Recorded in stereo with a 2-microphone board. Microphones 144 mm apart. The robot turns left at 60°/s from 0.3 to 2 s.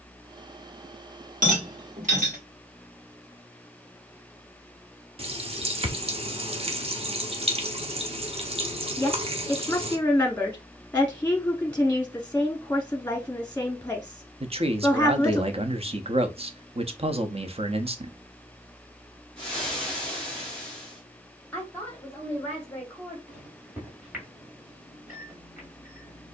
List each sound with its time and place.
1.4 s a rattle: 60° right (ahead or behind), 1.9 m; by 2.4 s 55° right (ahead or behind), 1.9 m
5.2 s a running tap: 40° right (ahead or behind), 0.9 m
9.0 s a woman speaking: 10° left (ahead or behind), 1.2 m
14.4 s a man speaking: 45° right (ahead or behind), 0.7 m
19.4 s frying: 5° left (ahead or behind), 3 m
21.5 s a woman speaking: 10° left (ahead or behind), 1.7 m
23.3 s a microwave: 10° right (ahead or behind), 2.5 m